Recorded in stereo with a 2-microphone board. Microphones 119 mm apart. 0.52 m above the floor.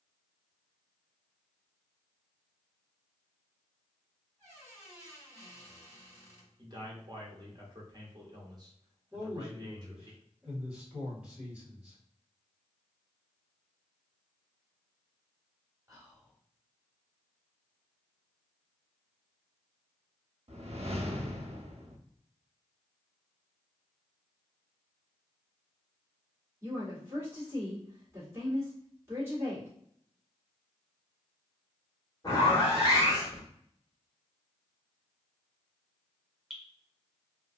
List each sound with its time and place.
4.4 s a squeak: 35° right (ahead or behind), 2.0 m
6.6 s a man speaking: 40° right (ahead or behind), 1.1 m
9.1 s a man speaking: 10° right (ahead or behind), 2.0 m
15.9 s whispering: 30° right (ahead or behind), 1.0 m
20.5 s a whoosh: 65° right (ahead or behind), 0.5 m
26.6 s a woman speaking: 20° right (ahead or behind), 1.5 m
32.2 s a zipper: 30° left (ahead or behind), 1.6 m
36.5 s dripping: centre (ahead or behind), 1.2 m